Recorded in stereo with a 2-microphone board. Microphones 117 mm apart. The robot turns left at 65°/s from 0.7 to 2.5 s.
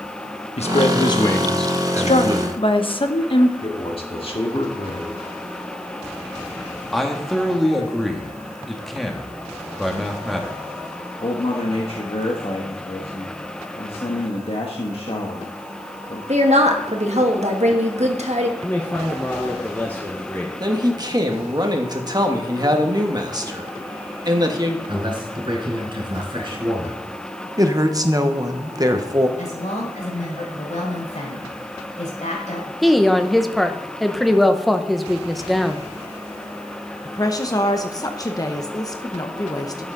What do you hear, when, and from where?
0.6 s a man speaking: 65° left, 1.2 m; by 2.6 s 50° right, 1.2 m
2.0 s a woman speaking: 85° left, 1.0 m; by 3.5 s 50° left, 1.0 m
3.6 s a man speaking: 55° left (ahead or behind), 1.9 m
6.9 s a man speaking: centre (ahead or behind), 1.6 m
11.2 s a man speaking: 55° left (ahead or behind), 1.4 m
16.3 s a woman speaking: 70° right (ahead or behind), 1.6 m
18.6 s a man speaking: 15° left (ahead or behind), 1.3 m
20.6 s a man speaking: 35° right (ahead or behind), 1.4 m
24.9 s a man speaking: 45° right (ahead or behind), 5.5 m
27.6 s a woman speaking: 30° right (ahead or behind), 1.0 m
29.4 s a woman speaking: 85° left, 4.5 m
32.8 s a woman speaking: centre (ahead or behind), 0.8 m
37.0 s a woman speaking: 30° left (ahead or behind), 1.0 m